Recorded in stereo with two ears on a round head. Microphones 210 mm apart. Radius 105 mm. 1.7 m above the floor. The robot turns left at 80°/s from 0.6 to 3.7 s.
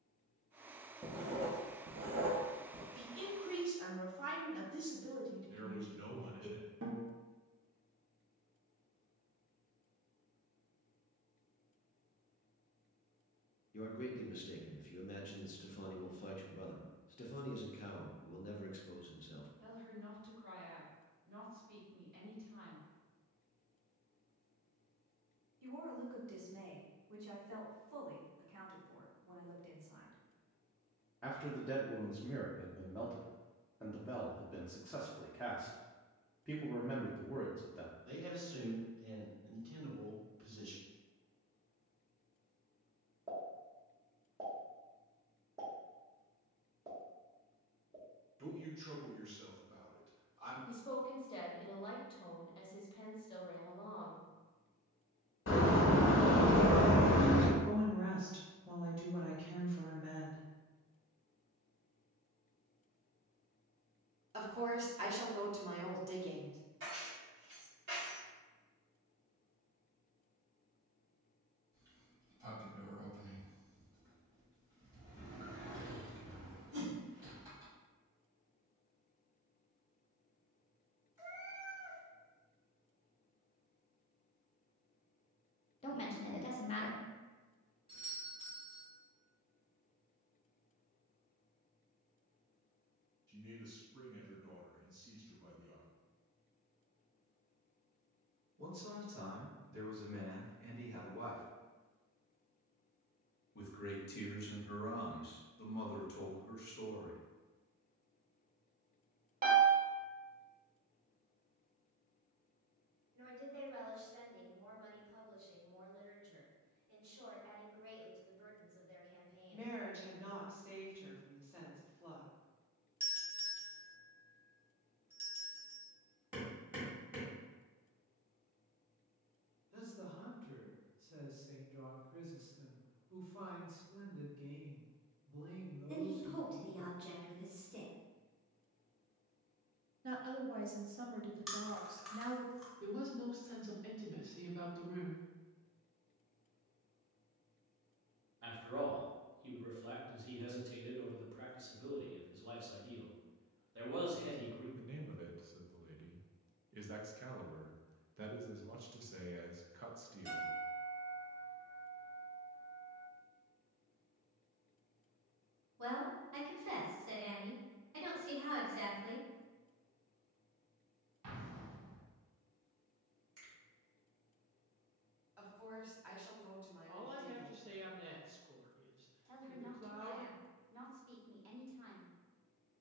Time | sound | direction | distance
1.0 | writing | centre (ahead or behind) | 0.8 m
2.9 | a woman speaking | 95° right | 1.5 m
5.5 | a man speaking | 55° right (ahead or behind) | 0.8 m
6.8 | a guitar | 60° right (ahead or behind) | 0.9 m
13.7 | a man speaking | 35° left (ahead or behind) | 0.6 m
19.6 | a woman speaking | 45° right (ahead or behind) | 1.2 m
25.6 | a woman speaking | 85° right | 1.1 m
31.2 | a man speaking | 5° left (ahead or behind) | 0.5 m
38.0 | a man speaking | 65° right (ahead or behind) | 2.0 m
43.3 | a pop | 15° right (ahead or behind) | 1.0 m
48.4 | a man speaking | 30° right (ahead or behind) | 1.5 m
50.7 | a woman speaking | 20° left (ahead or behind) | 0.7 m
55.5 | a door slam | 60° left (ahead or behind) | 1.1 m
57.6 | a woman speaking | 5° right (ahead or behind) | 1.0 m
64.3 | a woman speaking | 30° right (ahead or behind) | 0.9 m
66.8 | keys jangling | 60° right (ahead or behind) | 1.9 m
71.7 | a sliding door | 20° right (ahead or behind) | 1.6 m
76.7 | a whoosh | 70° right (ahead or behind) | 1.8 m
81.2 | a cat meowing | 15° right (ahead or behind) | 1.7 m
85.8 | a woman speaking | 30° left (ahead or behind) | 0.7 m
87.9 | a doorbell | 25° right (ahead or behind) | 1.7 m
93.3 | a man speaking | 20° right (ahead or behind) | 1.5 m
98.6 | a man speaking | 50° right (ahead or behind) | 1.7 m
103.5 | a man speaking | 45° left (ahead or behind) | 0.8 m
109.4 | a piano | 40° right (ahead or behind) | 0.7 m
113.1 | a woman speaking | 75° right (ahead or behind) | 1.6 m
119.5 | a woman speaking | 10° right (ahead or behind) | 1.1 m
123.0 | a doorbell | 10° right (ahead or behind) | 0.7 m
126.3 | hammering | 5° right (ahead or behind) | 1.3 m
129.7 | a man speaking | 65° right (ahead or behind) | 1.9 m
135.9 | a woman speaking | 5° right (ahead or behind) | 1.3 m
140.0 | a woman speaking | 40° right (ahead or behind) | 0.6 m
141.5 | chewing | centre (ahead or behind) | 0.9 m
142.8 | a woman speaking | 40° right (ahead or behind) | 1.6 m
148.4 | a man speaking | 50° right (ahead or behind) | 1.2 m
154.8 | a man speaking | 45° right (ahead or behind) | 0.5 m
160.2 | a guitar | 70° right (ahead or behind) | 1.5 m
165.8 | a woman speaking | 80° right | 1.4 m
171.2 | an explosion | 85° right | 1.0 m
173.4 | a finger snap | 65° right (ahead or behind) | 1.5 m
175.4 | a woman speaking | 10° right (ahead or behind) | 1.2 m
176.9 | a woman speaking | 30° right (ahead or behind) | 0.7 m
179.2 | a woman speaking | 80° right | 1.2 m